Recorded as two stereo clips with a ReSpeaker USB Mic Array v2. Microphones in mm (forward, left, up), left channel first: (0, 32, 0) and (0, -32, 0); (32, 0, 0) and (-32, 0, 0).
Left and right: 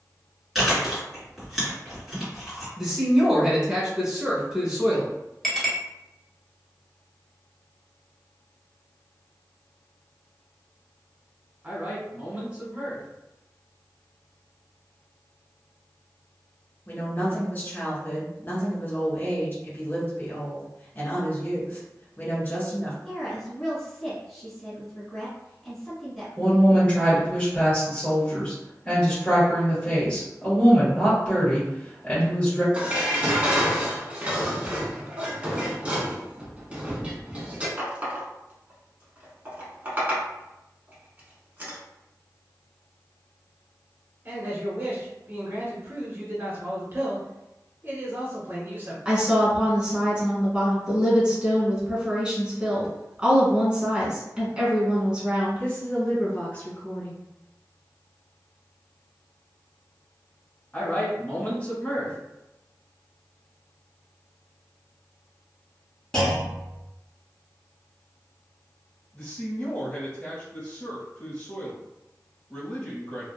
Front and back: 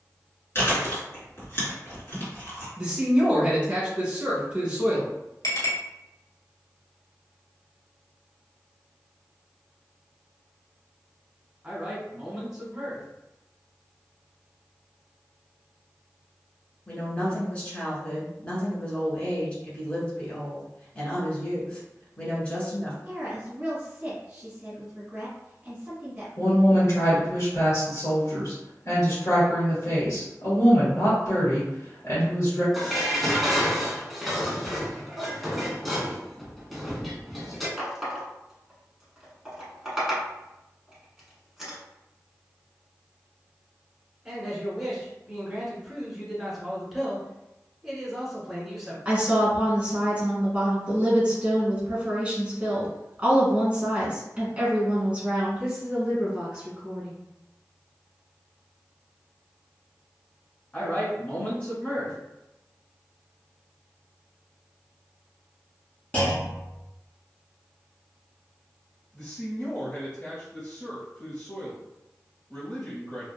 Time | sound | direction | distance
0.6 | chewing | 5° right | 1.9 m
2.8 | a man speaking | 150° right | 1.1 m
5.4 | a clink | 5° left | 1.4 m
11.6 | a man speaking | 115° right | 1.6 m
16.9 | a woman speaking | 55° left | 1.2 m
23.1 | a woman speaking | 170° left | 1.4 m
26.4 | a woman speaking | 25° left | 1.6 m
32.7 | dishes clattering | 90° right | 0.7 m
37.8 | a running tap | 105° right | 1.0 m
44.2 | a man speaking | 95° right | 1.3 m
49.0 | a woman speaking | 140° right | 1.2 m
55.6 | a woman speaking | 115° left | 1.6 m
60.7 | a man speaking | 50° left | 1.5 m
66.1 | a clunk | 25° left | 1.2 m
69.1 | a man speaking | 35° left | 1.4 m